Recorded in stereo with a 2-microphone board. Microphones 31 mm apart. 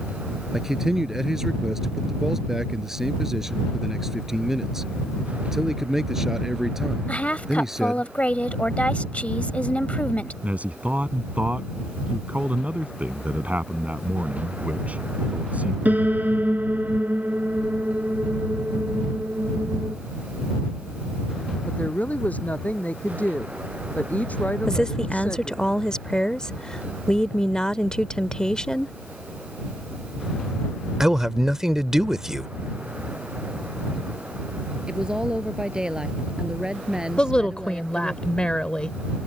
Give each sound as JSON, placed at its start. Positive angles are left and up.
{"t": 0.5, "sound": "a man speaking", "side_deg": -15}
{"t": 7.1, "sound": "a woman speaking", "side_deg": 50}
{"t": 10.4, "sound": "a man speaking", "side_deg": -55}
{"t": 15.8, "sound": "a piano", "side_deg": -70}
{"t": 21.7, "sound": "a woman speaking", "side_deg": 55}
{"t": 24.7, "sound": "a woman speaking", "side_deg": 25}
{"t": 31.0, "sound": "a man speaking", "side_deg": -20}
{"t": 34.9, "sound": "a woman speaking", "side_deg": -25}
{"t": 37.2, "sound": "a woman speaking", "side_deg": 35}